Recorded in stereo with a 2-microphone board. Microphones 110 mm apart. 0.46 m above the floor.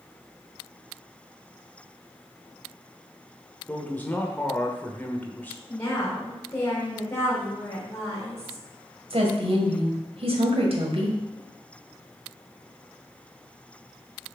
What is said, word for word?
Though it was not hard for him to pursue. Now they are in the valley where it lies, says the Indian. He's hungry, Toby.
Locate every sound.
3.7 s a man speaking: 15° left (ahead or behind), 1.1 m
5.7 s a woman speaking: 25° left (ahead or behind), 3 m
9.1 s a woman speaking: 60° right (ahead or behind), 1.9 m